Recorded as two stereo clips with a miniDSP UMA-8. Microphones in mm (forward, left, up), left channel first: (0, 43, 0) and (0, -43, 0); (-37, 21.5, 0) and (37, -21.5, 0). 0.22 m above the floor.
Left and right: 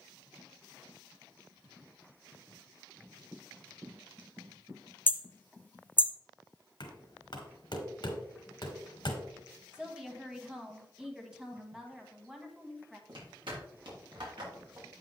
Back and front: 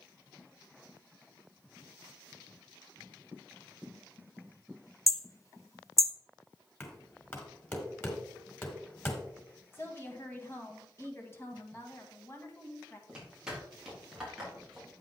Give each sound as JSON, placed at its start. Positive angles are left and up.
{"t": 5.1, "sound": "hammering", "azimuth_deg": 145, "distance_m": 0.7}
{"t": 6.8, "sound": "knocking", "azimuth_deg": 90, "distance_m": 1.8}
{"t": 9.7, "sound": "a woman speaking", "azimuth_deg": -165, "distance_m": 1.9}
{"t": 13.1, "sound": "footsteps", "azimuth_deg": -110, "distance_m": 4.0}